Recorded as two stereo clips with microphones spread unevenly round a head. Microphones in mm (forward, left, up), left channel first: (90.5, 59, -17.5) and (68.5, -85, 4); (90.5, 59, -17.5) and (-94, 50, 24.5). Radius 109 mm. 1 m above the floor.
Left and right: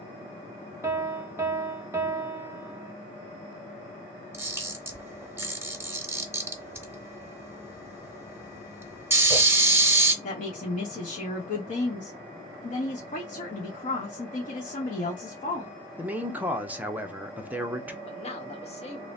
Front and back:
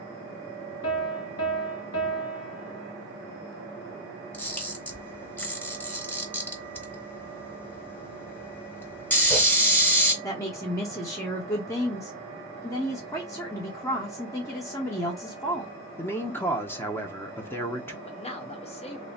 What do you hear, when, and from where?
0.8 s a piano: 30° right, 0.7 m
4.3 s a camera shutter: 95° right, 0.8 m
10.2 s a woman speaking: 70° left, 0.9 m
16.0 s a man speaking: 15° right, 0.6 m
18.1 s a man speaking: 50° left, 1.2 m